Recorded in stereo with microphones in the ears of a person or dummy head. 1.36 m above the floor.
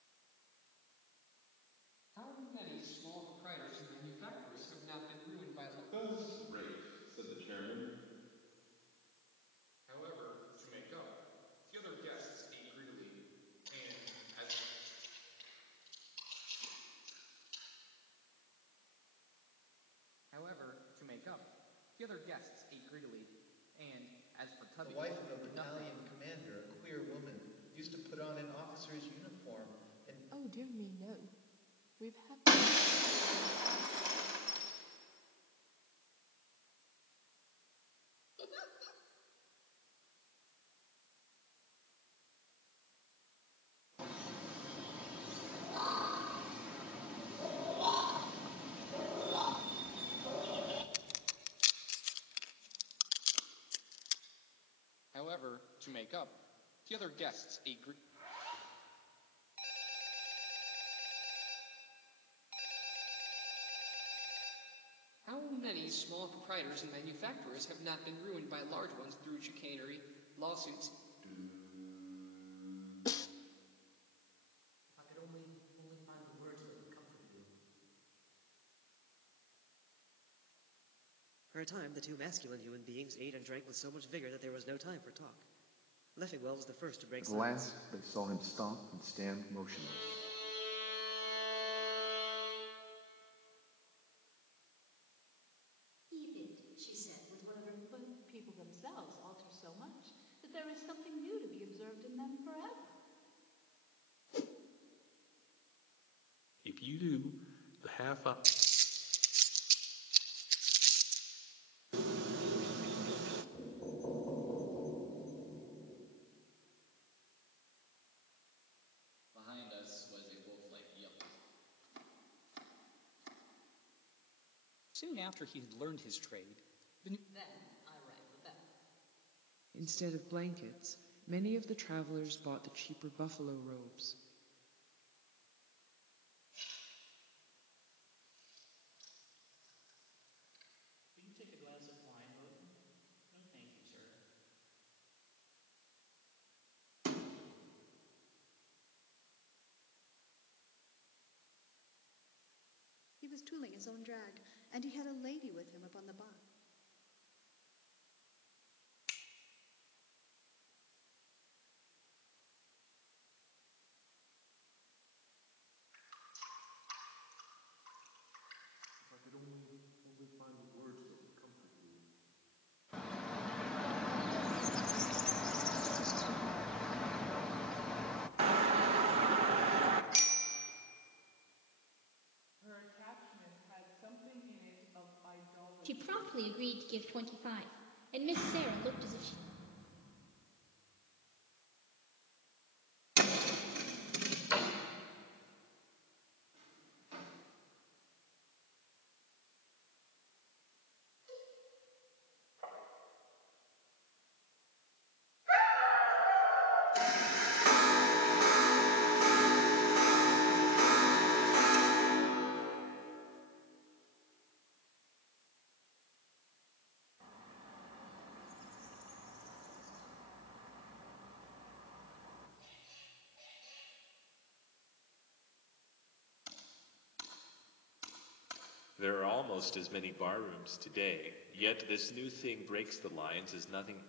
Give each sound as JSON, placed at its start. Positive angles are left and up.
{"t": 2.2, "sound": "a man speaking", "side_deg": 20, "distance_m": 8.0}
{"t": 5.9, "sound": "a man speaking", "side_deg": -40, "distance_m": 3.5}
{"t": 9.9, "sound": "a man speaking", "side_deg": -70, "distance_m": 6.0}
{"t": 13.7, "sound": "a crack", "side_deg": -30, "distance_m": 9.5}
{"t": 20.3, "sound": "a man speaking", "side_deg": -70, "distance_m": 1.0}
{"t": 24.8, "sound": "a man speaking", "side_deg": 10, "distance_m": 5.5}
{"t": 30.3, "sound": "a woman speaking", "side_deg": -20, "distance_m": 0.8}
{"t": 32.5, "sound": "breaking glass", "side_deg": -25, "distance_m": 3.0}
{"t": 38.4, "sound": "a giggle", "side_deg": 45, "distance_m": 1.2}
{"t": 44.0, "sound": "laughter", "side_deg": -10, "distance_m": 1.3}
{"t": 50.9, "sound": "a crack", "side_deg": 75, "distance_m": 0.5}
{"t": 55.1, "sound": "a man speaking", "side_deg": 40, "distance_m": 0.7}
{"t": 58.0, "sound": "a zipper", "side_deg": -25, "distance_m": 3.0}
{"t": 59.6, "sound": "a ringtone", "side_deg": -5, "distance_m": 3.5}
{"t": 65.3, "sound": "a man speaking", "side_deg": -35, "distance_m": 2.0}
{"t": 71.2, "sound": "singing", "side_deg": -55, "distance_m": 4.0}
{"t": 73.1, "sound": "a snare drum", "side_deg": 20, "distance_m": 0.6}
{"t": 74.9, "sound": "a man speaking", "side_deg": -85, "distance_m": 6.0}
{"t": 81.5, "sound": "a man speaking", "side_deg": -45, "distance_m": 0.6}
{"t": 87.2, "sound": "a man speaking", "side_deg": -15, "distance_m": 0.7}
{"t": 89.7, "sound": "a violin", "side_deg": -75, "distance_m": 10.0}
{"t": 96.1, "sound": "a woman speaking", "side_deg": -75, "distance_m": 4.5}
{"t": 97.8, "sound": "a woman speaking", "side_deg": -10, "distance_m": 2.0}
{"t": 104.3, "sound": "a whoosh", "side_deg": 65, "distance_m": 0.8}
{"t": 106.7, "sound": "a man speaking", "side_deg": 85, "distance_m": 0.7}
{"t": 108.5, "sound": "crumpling", "side_deg": -50, "distance_m": 1.3}
{"t": 111.9, "sound": "a bird", "side_deg": -65, "distance_m": 0.9}
{"t": 113.5, "sound": "knocking", "side_deg": 20, "distance_m": 3.0}
{"t": 119.3, "sound": "a man speaking", "side_deg": -25, "distance_m": 3.0}
{"t": 121.2, "sound": "chopping", "side_deg": -65, "distance_m": 2.5}
{"t": 125.0, "sound": "a man speaking", "side_deg": 30, "distance_m": 0.6}
{"t": 127.3, "sound": "a man speaking", "side_deg": 5, "distance_m": 4.5}
{"t": 129.7, "sound": "a woman speaking", "side_deg": -55, "distance_m": 0.5}
{"t": 136.6, "sound": "a splash", "side_deg": -50, "distance_m": 4.5}
{"t": 141.2, "sound": "a man speaking", "side_deg": -50, "distance_m": 4.5}
{"t": 147.1, "sound": "a thud", "side_deg": -55, "distance_m": 1.4}
{"t": 153.2, "sound": "a woman speaking", "side_deg": 55, "distance_m": 0.7}
{"t": 159.1, "sound": "a finger snap", "side_deg": 50, "distance_m": 0.6}
{"t": 165.9, "sound": "a running tap", "side_deg": -60, "distance_m": 4.5}
{"t": 169.0, "sound": "a man speaking", "side_deg": -85, "distance_m": 2.5}
{"t": 172.9, "sound": "a bird", "side_deg": 5, "distance_m": 0.6}
{"t": 178.4, "sound": "a doorbell", "side_deg": -30, "distance_m": 0.6}
{"t": 180.1, "sound": "a bicycle bell", "side_deg": -40, "distance_m": 2.5}
{"t": 182.6, "sound": "a woman speaking", "side_deg": -20, "distance_m": 2.5}
{"t": 185.8, "sound": "a woman speaking", "side_deg": -40, "distance_m": 0.9}
{"t": 188.3, "sound": "an explosion", "side_deg": -50, "distance_m": 9.5}
{"t": 193.2, "sound": "a thud", "side_deg": -65, "distance_m": 1.8}
{"t": 194.5, "sound": "a door slam", "side_deg": -15, "distance_m": 3.5}
{"t": 196.5, "sound": "a drawer", "side_deg": -40, "distance_m": 1.6}
{"t": 201.3, "sound": "a cowbell", "side_deg": -85, "distance_m": 7.5}
{"t": 202.6, "sound": "tapping", "side_deg": -45, "distance_m": 6.0}
{"t": 205.5, "sound": "a dog barking", "side_deg": -65, "distance_m": 4.5}
{"t": 206.9, "sound": "a chime", "side_deg": -60, "distance_m": 4.5}
{"t": 217.2, "sound": "a bird", "side_deg": -35, "distance_m": 2.0}
{"t": 222.6, "sound": "a squeak", "side_deg": -25, "distance_m": 10.0}
{"t": 226.5, "sound": "typing on a keyboard", "side_deg": -20, "distance_m": 2.5}
{"t": 229.0, "sound": "a man speaking", "side_deg": 35, "distance_m": 1.0}